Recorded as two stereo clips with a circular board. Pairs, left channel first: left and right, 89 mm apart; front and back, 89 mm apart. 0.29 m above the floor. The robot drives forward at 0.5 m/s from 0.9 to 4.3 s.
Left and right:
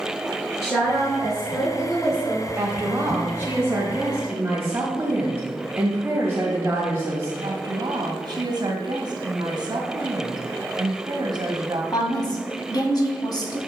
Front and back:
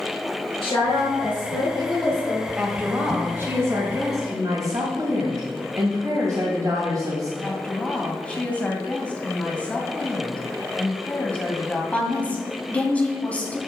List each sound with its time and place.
0.6 s a woman speaking: 30° left, 4 m; by 2.5 s 35° left, 3.5 m
2.6 s a woman speaking: 105° right, 1.4 m; by 7.3 s 150° right, 1.7 m
7.4 s a woman speaking: 75° right, 2 m
11.9 s a woman speaking: 70° left, 1.9 m